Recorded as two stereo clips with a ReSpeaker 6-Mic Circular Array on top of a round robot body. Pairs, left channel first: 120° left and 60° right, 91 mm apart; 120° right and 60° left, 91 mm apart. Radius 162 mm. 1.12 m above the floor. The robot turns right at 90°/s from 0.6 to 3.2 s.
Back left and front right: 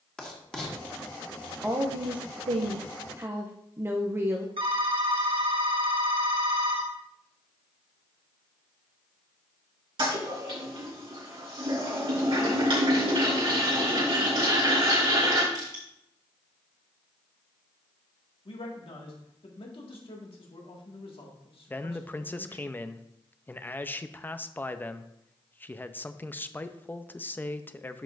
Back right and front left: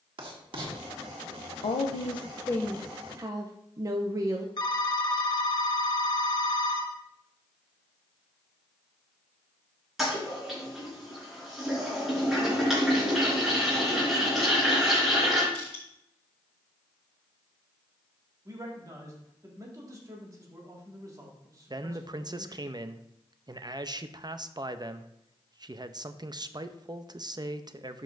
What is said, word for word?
All these things have no real We recognized that mental disturbances were often the result of Then the suppressed princess came emotion. in, and as she passed by them, she had something spiteful to say to every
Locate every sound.
0.2 s writing: 40° left, 1.8 m; by 0.7 s 50° left, 1.8 m
1.6 s a woman speaking: 135° right, 0.6 m; by 4.5 s 5° left, 0.6 m
4.6 s a phone ringing: 75° right, 1.1 m
10.0 s a toilet flushing: 25° right, 3.5 m
15.6 s crushing: 105° right, 1.6 m
18.4 s a man speaking: 115° left, 1.9 m
21.7 s a man speaking: 60° left, 0.7 m